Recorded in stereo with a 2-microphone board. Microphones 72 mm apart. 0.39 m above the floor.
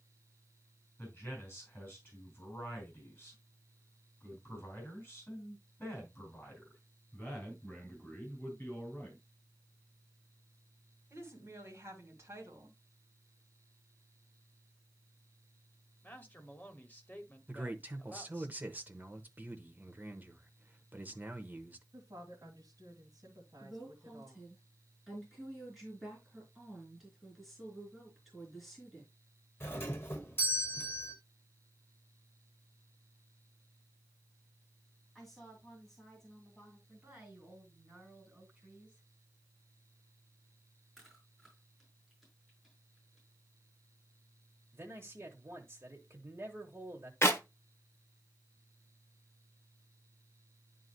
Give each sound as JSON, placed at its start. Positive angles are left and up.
{"t": 1.0, "sound": "a man speaking", "side_deg": 25, "distance_m": 4.0}
{"t": 7.1, "sound": "a man speaking", "side_deg": 25, "distance_m": 6.0}
{"t": 11.1, "sound": "a woman speaking", "side_deg": -35, "distance_m": 3.0}
{"t": 16.0, "sound": "a man speaking", "side_deg": 25, "distance_m": 1.4}
{"t": 17.5, "sound": "a man speaking", "side_deg": -25, "distance_m": 1.0}
{"t": 21.9, "sound": "a woman speaking", "side_deg": -55, "distance_m": 2.0}
{"t": 23.6, "sound": "a woman speaking", "side_deg": 0, "distance_m": 4.5}
{"t": 29.6, "sound": "a doorbell", "side_deg": 30, "distance_m": 1.7}
{"t": 35.1, "sound": "a woman speaking", "side_deg": 5, "distance_m": 3.0}
{"t": 36.9, "sound": "a woman speaking", "side_deg": -15, "distance_m": 4.5}
{"t": 41.0, "sound": "chewing", "side_deg": 0, "distance_m": 6.0}
{"t": 44.7, "sound": "a man speaking", "side_deg": -35, "distance_m": 1.1}
{"t": 47.2, "sound": "a clap", "side_deg": 35, "distance_m": 0.9}